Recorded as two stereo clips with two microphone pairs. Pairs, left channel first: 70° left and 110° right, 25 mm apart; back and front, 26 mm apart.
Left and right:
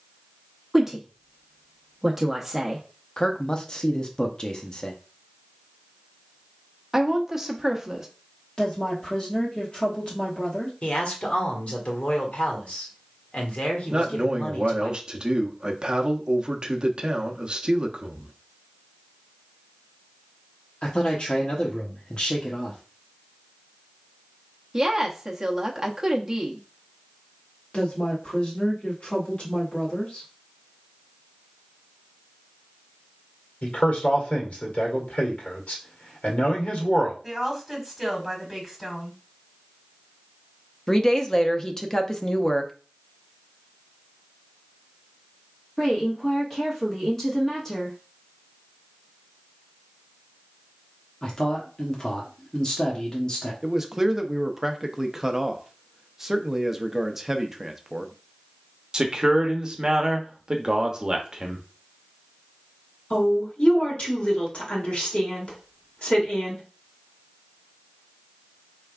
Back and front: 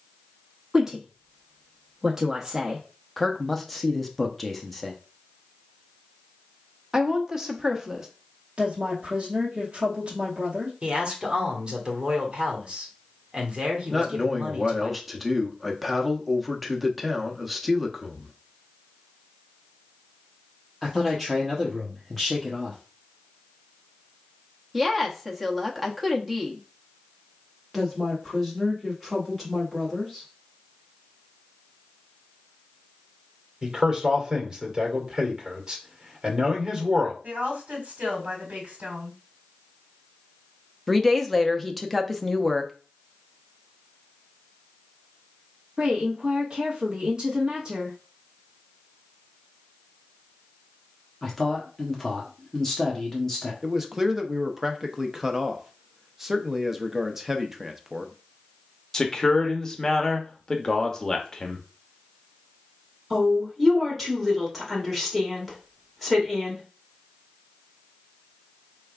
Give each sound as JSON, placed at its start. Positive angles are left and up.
{"t": 0.7, "sound": "a woman speaking", "azimuth_deg": -45, "distance_m": 0.8}
{"t": 3.2, "sound": "a man speaking", "azimuth_deg": 100, "distance_m": 0.6}
{"t": 6.9, "sound": "a woman speaking", "azimuth_deg": -50, "distance_m": 0.8}
{"t": 8.6, "sound": "a woman speaking", "azimuth_deg": 25, "distance_m": 1.1}
{"t": 10.8, "sound": "a man speaking", "azimuth_deg": 50, "distance_m": 1.3}
{"t": 13.9, "sound": "a man speaking", "azimuth_deg": -85, "distance_m": 0.7}
{"t": 20.8, "sound": "a man speaking", "azimuth_deg": 95, "distance_m": 0.8}
{"t": 24.7, "sound": "a woman speaking", "azimuth_deg": -70, "distance_m": 0.8}
{"t": 27.7, "sound": "a woman speaking", "azimuth_deg": 85, "distance_m": 1.4}
{"t": 33.6, "sound": "a man speaking", "azimuth_deg": 65, "distance_m": 1.5}
{"t": 37.2, "sound": "a woman speaking", "azimuth_deg": -15, "distance_m": 1.6}
{"t": 40.9, "sound": "a woman speaking", "azimuth_deg": 100, "distance_m": 0.6}
{"t": 45.8, "sound": "a woman speaking", "azimuth_deg": 15, "distance_m": 1.0}
{"t": 51.2, "sound": "a man speaking", "azimuth_deg": 110, "distance_m": 1.0}
{"t": 53.6, "sound": "a man speaking", "azimuth_deg": -60, "distance_m": 0.5}
{"t": 58.9, "sound": "a man speaking", "azimuth_deg": -130, "distance_m": 0.9}
{"t": 63.1, "sound": "a woman speaking", "azimuth_deg": 95, "distance_m": 1.8}